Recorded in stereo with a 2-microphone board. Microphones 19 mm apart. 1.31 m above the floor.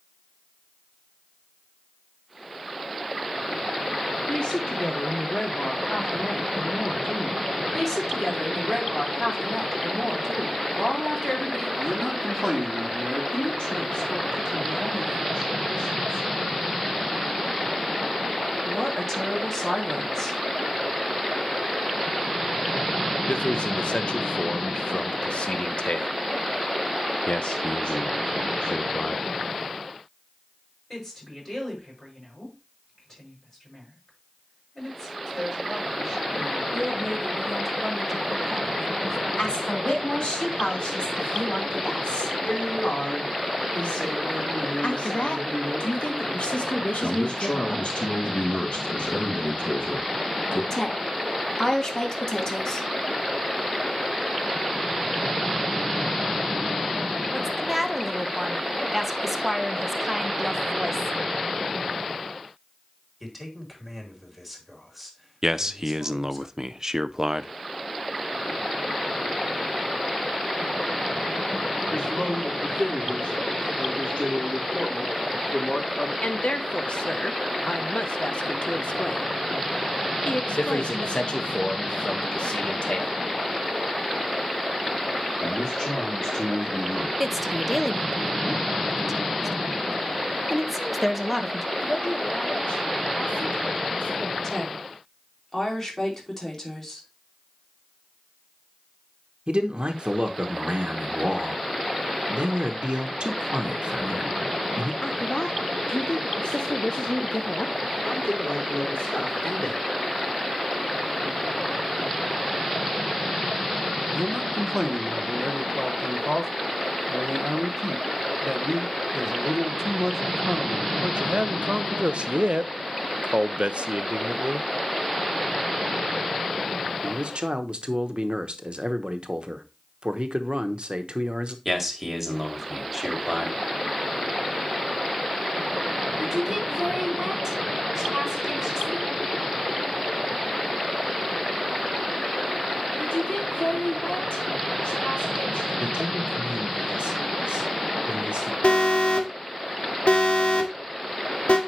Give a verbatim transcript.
They sit together in the red rock half the night and more too. They sit together in the red rock half the night and more too. Long after everybody... You're not complaining, my boy. You troops spoke to the only fresh conditions. What a terrible silence. Differs in essential form from the preceding tale. Yes, he is in there. It's to be a daily paper, you know, continued Mister Merrick. And it seems there's a lot of issue. The old lady began to wonder to pick up. As the Whitmore shoe polishes the view up the best. Here you are. After that, do you think that your sister wishes you to child is too old to be nursed, as everybody told her. Tet. Irish baked potatoes. What's the matter, little one? Asked the squire in his kind, bluff voice. He had taken command of the Visigoths. Yes, he is in love with me, she replied. And therefore, sir, I must ask you to explain. He differs in essential form from the preceding tale. And this child is too old to be known. It's to be a daily paper. And it seems there's a lot of them. ten. Irish baked potatoes. He didn't like the look of Moran and Wall. They were a deal too quiet for him. And he, after that, do you think your sister wishes you to give her up? I think I like little stuff, and it. You're not complaining of whoever called Pencroft. Only I repeat that wheat is a little too much economy. But you haven't conquered us yet, called Betsy indignantly. Now this child was too old to be nursed, as everybody told her. For he could run, say, two yards... Yes, he is in love with me, she replied. Would you get very wet? She asked anxiously. Would you get very wet? She asked anxiously. The tender command of this is...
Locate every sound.
4.3 s a woman speaking: 55° left (ahead or behind), 1.0 m
7.7 s a woman speaking: 10° left (ahead or behind), 4 m
11.8 s a man speaking: 5° right (ahead or behind), 3.5 m
13.3 s a woman speaking: 45° left (ahead or behind), 3 m
18.6 s a woman speaking: 25° left (ahead or behind), 2.5 m
23.3 s a man speaking: 70° left (ahead or behind), 0.8 m
27.3 s a man speaking: 70° left (ahead or behind), 0.5 m
30.9 s a woman speaking: 20° left (ahead or behind), 6.5 m
36.7 s a woman speaking: 5° right (ahead or behind), 1.8 m
39.4 s a woman speaking: 55° left (ahead or behind), 4 m
42.4 s a woman speaking: 65° left (ahead or behind), 3.5 m
44.8 s a woman speaking: 80° left, 1.6 m
47.0 s a man speaking: 75° left (ahead or behind), 2.5 m
50.7 s a woman speaking: 35° left (ahead or behind), 1.8 m
57.3 s a woman speaking: 10° right (ahead or behind), 1.2 m
63.2 s a man speaking: 5° right (ahead or behind), 3 m
65.4 s a man speaking: 25° right (ahead or behind), 0.6 m
71.9 s a man speaking: 65° left (ahead or behind), 3.5 m
76.2 s a woman speaking: 65° left (ahead or behind), 0.9 m
80.6 s a man speaking: 65° left (ahead or behind), 1.7 m
85.4 s a man speaking: 25° left (ahead or behind), 4 m
87.2 s a woman speaking: centre (ahead or behind), 1.0 m
91.7 s a woman speaking: 85° left, 3 m
94.4 s a woman speaking: 20° left (ahead or behind), 3 m
99.5 s a man speaking: 55° right (ahead or behind), 1.1 m
105.0 s a woman speaking: 60° left (ahead or behind), 0.7 m
108.0 s a man speaking: 70° left (ahead or behind), 4 m
114.1 s a man speaking: 15° right (ahead or behind), 1.3 m
121.0 s a man speaking: 65° right (ahead or behind), 0.5 m
127.0 s a man speaking: 60° right (ahead or behind), 1.0 m
131.7 s a man speaking: 10° right (ahead or behind), 2.5 m
136.2 s a woman speaking: 20° right (ahead or behind), 5.5 m
143.0 s a woman speaking: 85° left, 3 m
145.8 s a man speaking: 65° right (ahead or behind), 1.2 m
148.6 s an alarm: 75° left (ahead or behind), 1.9 m